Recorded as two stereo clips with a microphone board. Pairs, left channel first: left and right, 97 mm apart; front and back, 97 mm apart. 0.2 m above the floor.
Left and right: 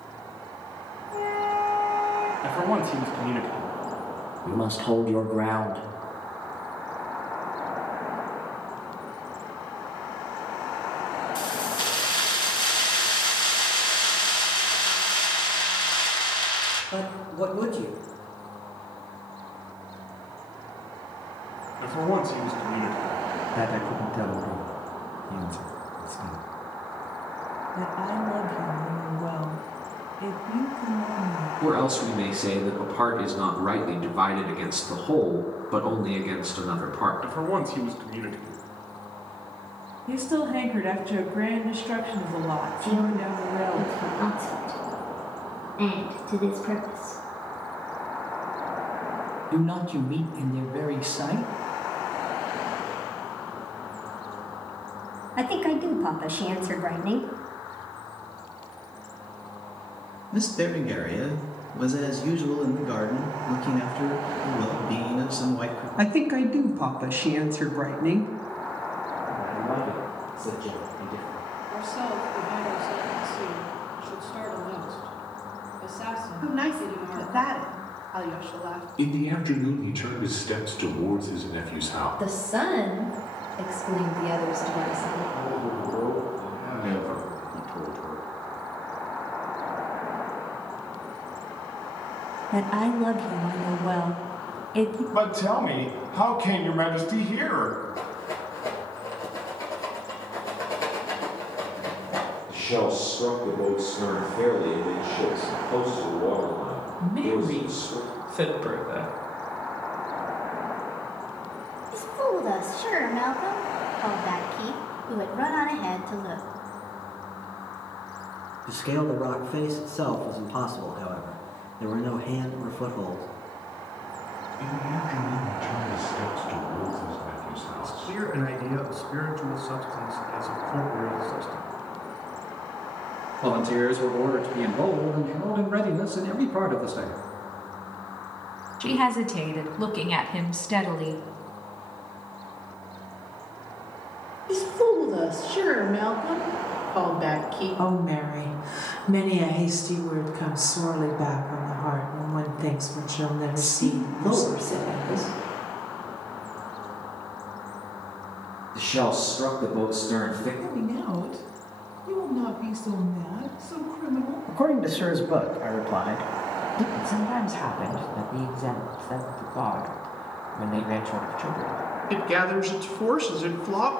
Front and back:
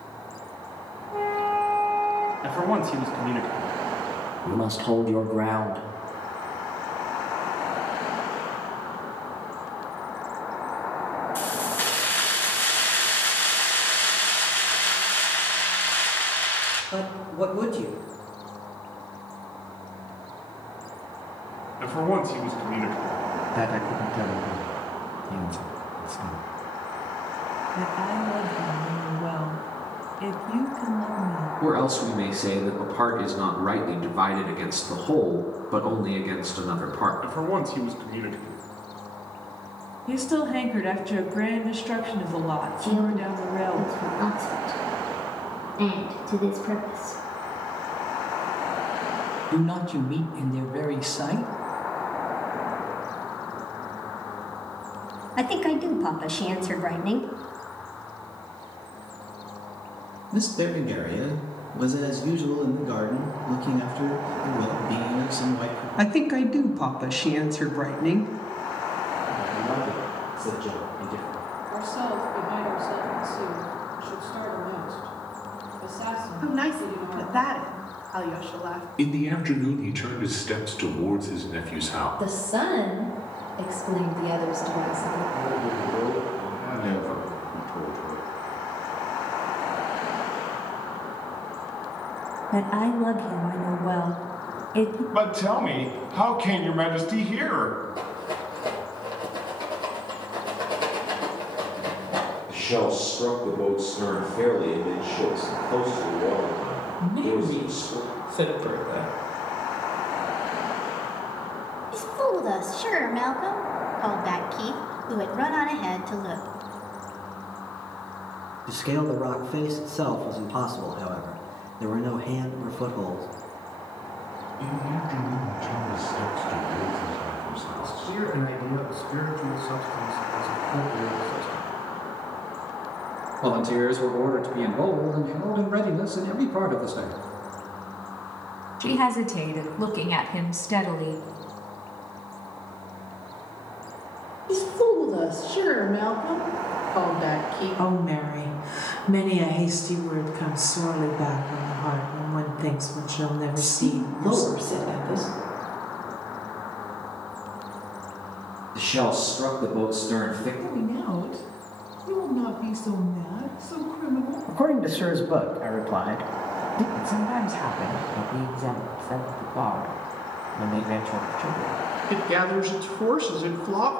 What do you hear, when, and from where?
1.1 s a flute: 115° left, 3 m
2.4 s a man speaking: 125° right, 1.2 m
4.5 s a man speaking: 145° left, 1.8 m
11.3 s keys jangling: 65° left, 1.5 m
16.9 s a man speaking: 95° left, 4.5 m
21.8 s a man speaking: 70° left, 3.5 m
23.6 s a man speaking: 120° left, 1.2 m
27.8 s a woman speaking: 100° left, 1.3 m
31.6 s a man speaking: 165° right, 1.6 m
37.2 s a man speaking: 155° right, 2 m
40.1 s a woman speaking: 100° right, 1.1 m
42.8 s a woman speaking: 150° left, 1.6 m
49.5 s a man speaking: 110° right, 1.0 m
55.4 s a woman speaking: 75° right, 1.0 m
60.3 s a man speaking: 170° left, 3 m
66.0 s a woman speaking: 100° right, 1.0 m
69.3 s a man speaking: 95° left, 3 m
71.7 s a woman speaking: straight behind, 4 m
76.4 s a woman speaking: 140° right, 1.4 m
79.0 s a man speaking: 90° left, 3.5 m
82.2 s a woman speaking: 165° right, 3.5 m
85.3 s a man speaking: 75° left, 3.5 m
86.7 s a man speaking: 20° left, 1.9 m
92.5 s a woman speaking: straight ahead, 1.1 m
95.1 s a man speaking: 105° left, 2.0 m
98.0 s a rattle: 140° left, 2.5 m
102.5 s a man speaking: 85° left, 3.5 m
107.0 s a woman speaking: 165° right, 3 m
111.9 s a woman speaking: 80° left, 1.1 m
118.7 s a man speaking: 140° left, 1.6 m
124.6 s a man speaking: 170° right, 3 m
127.8 s a man speaking: 5° right, 2.0 m
133.4 s a man speaking: 150° right, 2.5 m
138.8 s a woman speaking: 20° left, 1.2 m
144.5 s a woman speaking: 5° right, 2.0 m
147.8 s a woman speaking: 45° left, 2 m
153.6 s a woman speaking: 145° left, 4 m
158.8 s a man speaking: 130° left, 2.5 m
160.6 s a woman speaking: 40° right, 1.5 m
164.5 s a man speaking: 165° right, 1.2 m
166.9 s a woman speaking: 145° left, 1.0 m
172.1 s a woman speaking: straight behind, 1.7 m